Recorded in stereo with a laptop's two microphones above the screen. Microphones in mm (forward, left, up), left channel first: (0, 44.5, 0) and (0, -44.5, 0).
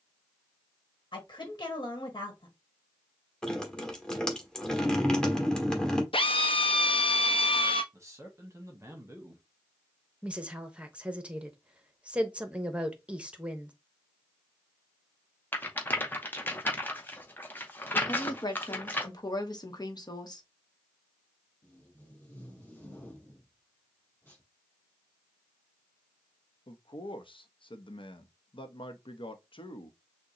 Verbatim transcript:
I couldn't get along without them. The serpent in the bamboo. Missus Halifax hesitated, said something about east winds. Cover with breadcrumbs and pour over some cream sauce. Of course, said the man. That might be got too.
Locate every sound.
1.1 s a woman speaking: 50° left (ahead or behind), 1.3 m
3.4 s dripping: 10° left (ahead or behind), 1.2 m
6.1 s a drill: 85° left, 0.6 m
7.9 s a man speaking: 35° right (ahead or behind), 1.0 m
10.2 s a woman speaking: 15° right (ahead or behind), 0.9 m
15.5 s a rattle: 20° left (ahead or behind), 0.8 m
18.1 s a woman speaking: 50° left (ahead or behind), 0.9 m
21.6 s tape being pulled: 20° left (ahead or behind), 2.5 m
26.7 s a man speaking: 70° left (ahead or behind), 0.7 m